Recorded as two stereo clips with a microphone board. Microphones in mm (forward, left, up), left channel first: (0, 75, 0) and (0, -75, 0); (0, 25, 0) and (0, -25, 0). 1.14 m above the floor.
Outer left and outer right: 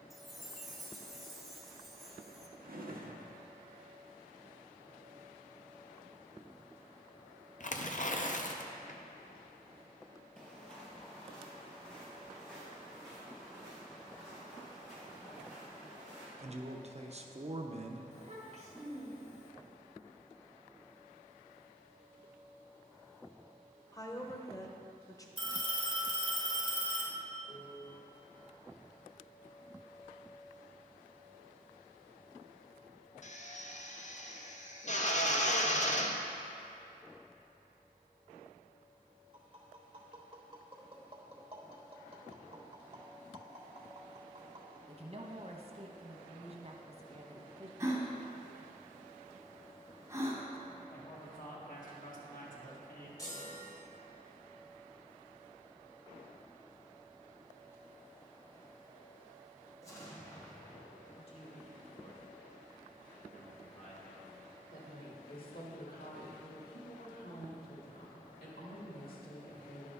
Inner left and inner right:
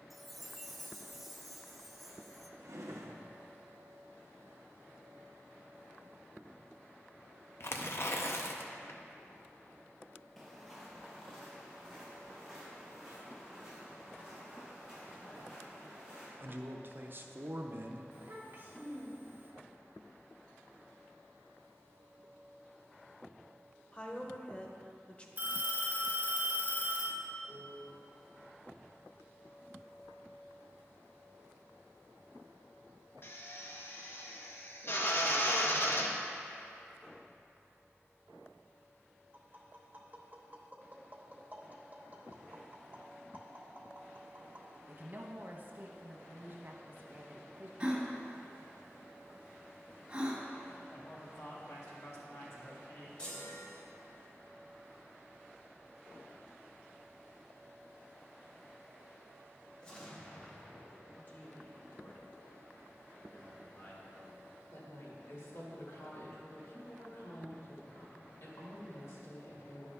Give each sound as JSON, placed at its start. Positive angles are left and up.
{"t": 0.1, "sound": "a chime", "side_deg": 0, "distance_m": 0.9}
{"t": 2.6, "sound": "a drawer", "side_deg": -75, "distance_m": 0.8}
{"t": 7.6, "sound": "tearing paper", "side_deg": 55, "distance_m": 0.6}
{"t": 10.4, "sound": "footsteps", "side_deg": 5, "distance_m": 1.4}
{"t": 16.4, "sound": "a man speaking", "side_deg": -45, "distance_m": 0.6}
{"t": 18.1, "sound": "a child speaking", "side_deg": -45, "distance_m": 1.4}
{"t": 23.9, "sound": "a woman speaking", "side_deg": 25, "distance_m": 0.8}
{"t": 25.4, "sound": "a phone ringing", "side_deg": -35, "distance_m": 1.5}
{"t": 27.5, "sound": "a piano", "side_deg": -15, "distance_m": 2.0}
{"t": 33.2, "sound": "a drill", "side_deg": 50, "distance_m": 0.7}
{"t": 39.3, "sound": "tapping", "side_deg": -35, "distance_m": 1.1}
{"t": 44.9, "sound": "a woman speaking", "side_deg": -40, "distance_m": 0.9}
{"t": 47.8, "sound": "a gasp", "side_deg": -20, "distance_m": 1.3}
{"t": 50.9, "sound": "a man speaking", "side_deg": 65, "distance_m": 1.7}
{"t": 53.2, "sound": "a chime", "side_deg": 25, "distance_m": 1.6}
{"t": 59.8, "sound": "an explosion", "side_deg": 20, "distance_m": 1.3}
{"t": 61.1, "sound": "a man speaking", "side_deg": 40, "distance_m": 1.6}
{"t": 64.7, "sound": "a woman speaking", "side_deg": 75, "distance_m": 2.0}